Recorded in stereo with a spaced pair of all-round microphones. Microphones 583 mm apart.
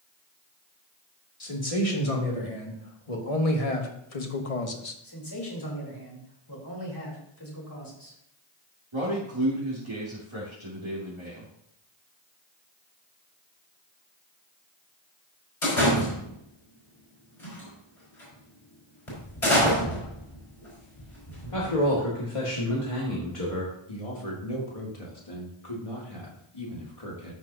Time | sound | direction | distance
1.4 | a man speaking | 70° left (ahead or behind) | 2.5 m
5.0 | a man speaking | 40° left (ahead or behind) | 3 m
8.9 | a man speaking | 55° right (ahead or behind) | 3 m
15.6 | a door slam | 75° left (ahead or behind) | 4.5 m
21.5 | a man speaking | 65° left (ahead or behind) | 1.6 m
23.9 | a man speaking | 75° left (ahead or behind) | 2.5 m